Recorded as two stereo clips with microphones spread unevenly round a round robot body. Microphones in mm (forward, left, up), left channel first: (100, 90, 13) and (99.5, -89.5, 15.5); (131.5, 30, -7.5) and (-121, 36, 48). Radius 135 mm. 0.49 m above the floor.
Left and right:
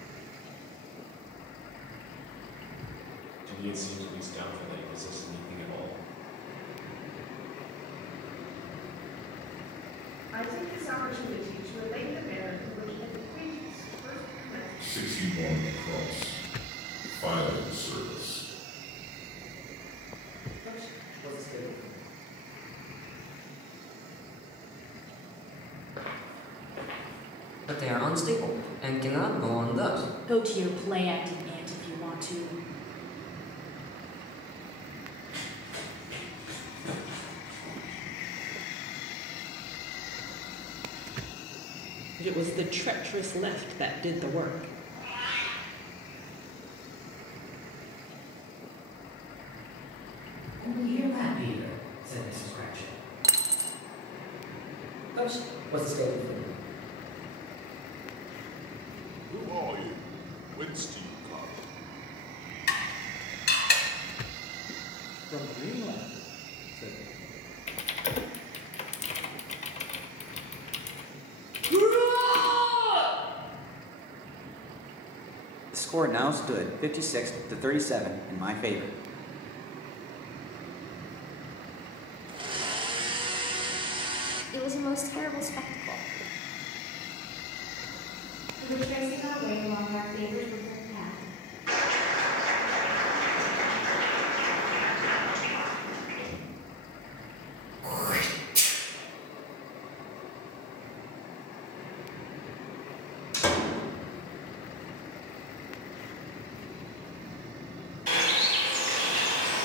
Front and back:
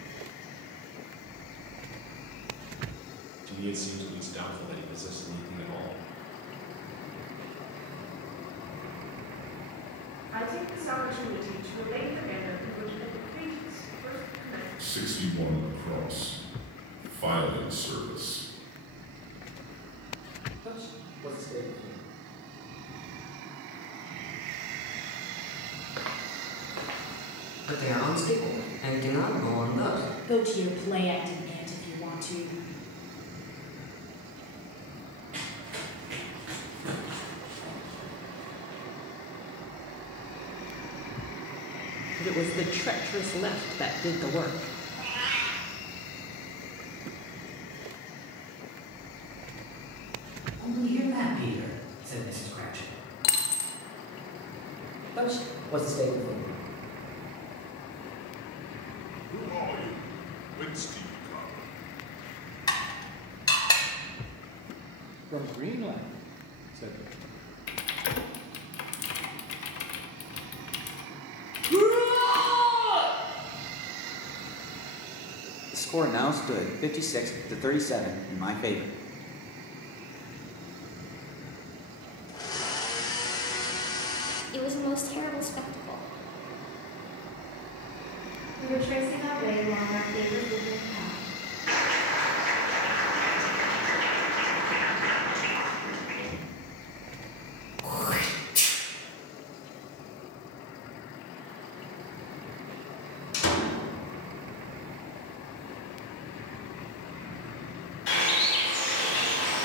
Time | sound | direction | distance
3.5 | a man speaking | 150° right | 2 m
10.3 | a woman speaking | straight behind | 3 m
14.8 | a man speaking | 175° right | 4 m
20.6 | a man speaking | 115° right | 3.5 m
26.0 | footsteps | 160° right | 0.8 m
27.7 | a man speaking | straight ahead | 2.5 m
30.3 | a woman speaking | 10° right | 1.1 m
35.3 | running footsteps | 120° right | 2 m
42.2 | a woman speaking | 65° right | 0.8 m
44.9 | a cat meowing | 160° right | 1.2 m
50.6 | a man speaking | 165° left | 3 m
53.2 | a dropped coin | 25° right | 0.7 m
55.2 | a man speaking | 90° right | 2 m
59.3 | a man speaking | 30° right | 1.1 m
62.7 | dishes clattering | 65° left | 1.2 m
65.3 | a man speaking | 120° left | 0.7 m
67.7 | typing on a keyboard | 35° left | 0.7 m
71.7 | a shout | 110° right | 1.0 m
75.7 | a man speaking | 25° right | 0.7 m
82.3 | a blender | 45° right | 0.6 m
84.5 | a woman speaking | 25° left | 0.9 m
88.6 | a woman speaking | 135° right | 2.5 m
91.7 | a clap | 120° right | 4 m
97.8 | throat clearing | 65° right | 2.5 m
103.3 | a door slam | 15° left | 1.6 m
108.1 | a bird | 50° right | 3.5 m